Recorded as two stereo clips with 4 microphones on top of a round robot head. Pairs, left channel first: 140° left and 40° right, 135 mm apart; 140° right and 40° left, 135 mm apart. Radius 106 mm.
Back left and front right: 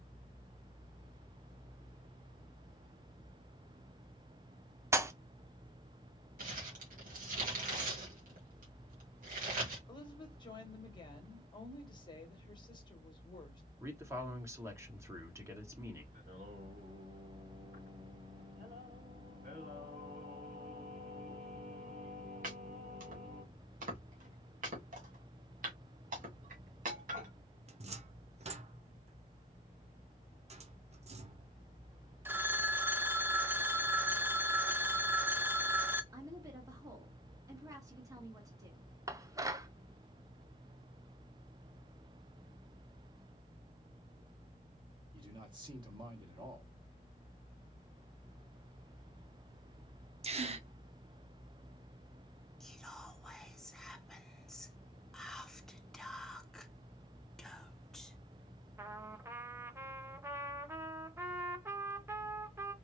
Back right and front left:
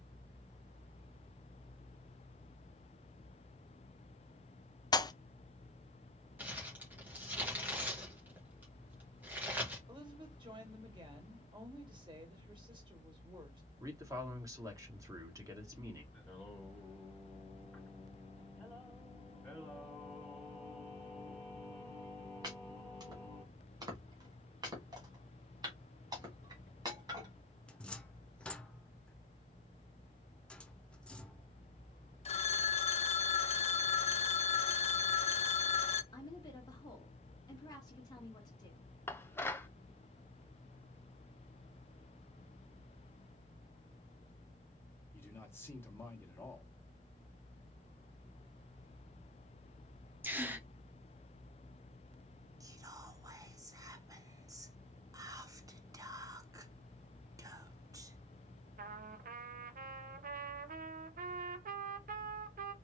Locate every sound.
4.9 s a pop: 100° right, 0.6 m
6.4 s crumpling: 35° right, 2 m
9.9 s a woman speaking: 90° left, 1.5 m
13.8 s a man speaking: 5° left, 1.5 m
16.1 s singing: 50° right, 2.5 m
22.4 s chopping: 20° right, 1.8 m
27.7 s a cupboard door: 60° right, 0.8 m
32.2 s a phone ringing: 115° right, 0.6 m
36.1 s a woman speaking: 90° right, 1.5 m
39.1 s dishes clattering: 80° right, 0.7 m
45.1 s a man speaking: 75° right, 1.7 m
50.2 s a gasp: 30° right, 0.7 m
52.6 s whispering: 55° left, 0.8 m
58.8 s a trumpet: 30° left, 0.8 m